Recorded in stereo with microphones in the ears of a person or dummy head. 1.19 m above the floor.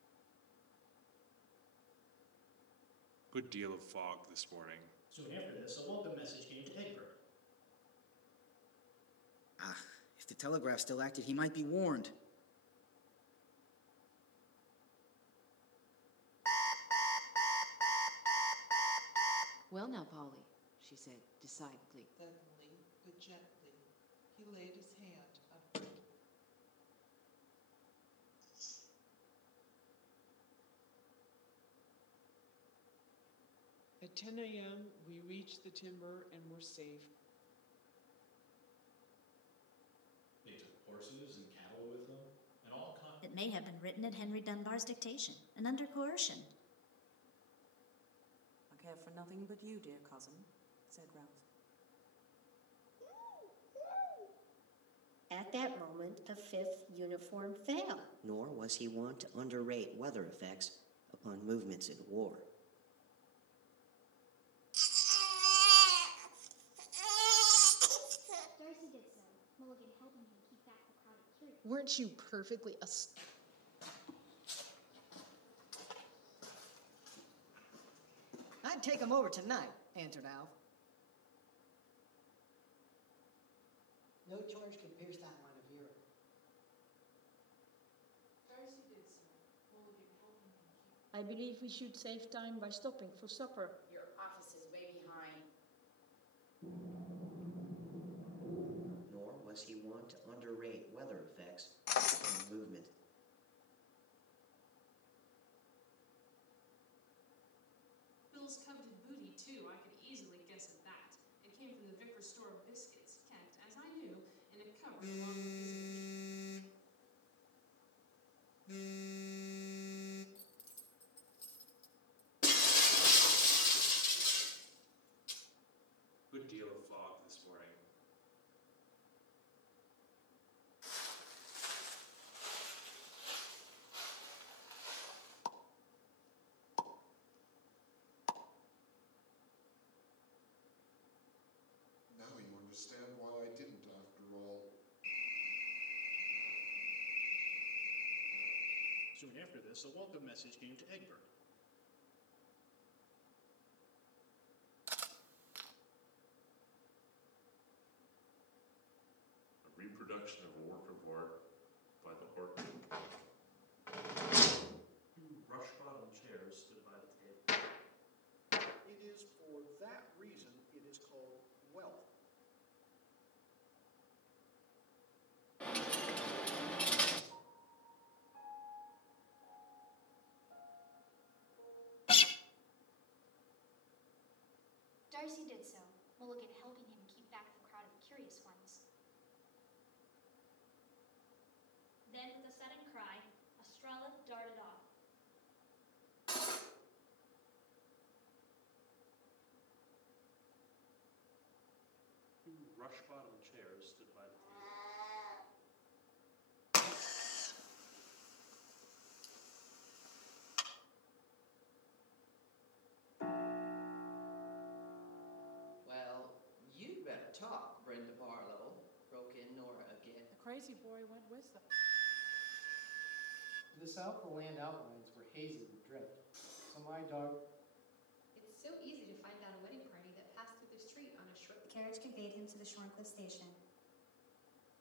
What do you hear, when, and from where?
3.3 s a man speaking: 65° right (ahead or behind), 0.8 m
5.1 s a man speaking: 80° left, 6 m
9.6 s a man speaking: 60° left (ahead or behind), 0.6 m
16.4 s an alarm clock: 15° left (ahead or behind), 1.8 m
19.7 s a woman speaking: centre (ahead or behind), 0.5 m
22.2 s a woman speaking: 40° left (ahead or behind), 4.5 m
25.7 s a thud: 35° left (ahead or behind), 1.0 m
28.4 s chewing: 85° left, 10 m
34.0 s a woman speaking: 35° left (ahead or behind), 1.2 m
40.4 s a man speaking: 80° left, 7.5 m
43.2 s a woman speaking: 65° left (ahead or behind), 1.1 m
48.7 s a woman speaking: 10° right (ahead or behind), 1.2 m
53.0 s a bird: 40° left (ahead or behind), 1.2 m
55.3 s a woman speaking: 30° right (ahead or behind), 1.3 m
58.2 s a man speaking: 30° right (ahead or behind), 0.6 m
64.7 s a baby crying: 60° right (ahead or behind), 1.0 m
68.6 s a woman speaking: 20° left (ahead or behind), 2.5 m
71.6 s a woman speaking: 20° right (ahead or behind), 0.7 m
73.2 s footsteps: 45° left (ahead or behind), 2 m; by 79.6 s 80° left, 5.5 m
78.6 s a man speaking: 75° right (ahead or behind), 0.6 m
84.2 s a man speaking: 25° left (ahead or behind), 6 m
88.5 s a woman speaking: 75° left (ahead or behind), 8.5 m
91.1 s a woman speaking: 20° right (ahead or behind), 1.1 m
93.9 s a woman speaking: 70° left (ahead or behind), 7 m
96.6 s breathing: 55° left (ahead or behind), 8.5 m
99.1 s a man speaking: centre (ahead or behind), 4.5 m
101.9 s a drawer: 50° left (ahead or behind), 0.6 m
108.3 s a woman speaking: 65° left (ahead or behind), 9.5 m
115.0 s a phone buzzing: 55° left (ahead or behind), 1.4 m
120.3 s keys jangling: 35° left (ahead or behind), 1.5 m
122.4 s breaking glass: 45° left (ahead or behind), 2 m
126.3 s a man speaking: 80° left, 9.5 m
130.8 s footsteps: 65° left (ahead or behind), 2.5 m; by 135.3 s 15° left (ahead or behind), 7 m
135.4 s a pop: 70° left (ahead or behind), 0.7 m
142.1 s a man speaking: 75° left (ahead or behind), 6 m
145.0 s an alarm: 75° left (ahead or behind), 6 m
149.2 s a man speaking: 70° left (ahead or behind), 2.5 m
154.9 s cutlery clinking: 10° right (ahead or behind), 0.6 m
159.6 s a man speaking: 75° left (ahead or behind), 3.5 m
162.6 s a rattle: 10° left (ahead or behind), 1.3 m
165.2 s a man speaking: 65° left (ahead or behind), 8.5 m
167.5 s a gunshot: 40° left (ahead or behind), 1.0 m
168.8 s a man speaking: 10° right (ahead or behind), 2.5 m
175.6 s a dropped coin: 5° left (ahead or behind), 0.9 m
177.3 s a piano: 75° left (ahead or behind), 4.5 m
182.1 s a guitar: 30° left (ahead or behind), 0.6 m
185.1 s a woman speaking: 5° left (ahead or behind), 3.5 m
192.1 s a woman speaking: 45° left (ahead or behind), 5.5 m
196.3 s cutlery clinking: 25° left (ahead or behind), 1.4 m
202.4 s a man speaking: 5° right (ahead or behind), 3.5 m
204.3 s a cat meowing: 75° left (ahead or behind), 6.5 m
206.7 s a crack: 85° left, 1.3 m
213.2 s a piano: 65° left (ahead or behind), 2.0 m
215.8 s a woman speaking: 50° left (ahead or behind), 5.5 m
220.3 s a woman speaking: 15° right (ahead or behind), 1.4 m
221.7 s a flute: 50° right (ahead or behind), 1.0 m
223.7 s a man speaking: 10° left (ahead or behind), 6 m
226.3 s cutlery clinking: 75° left (ahead or behind), 9 m
228.3 s a woman speaking: 80° left, 4.5 m
231.6 s a woman speaking: 55° left (ahead or behind), 5 m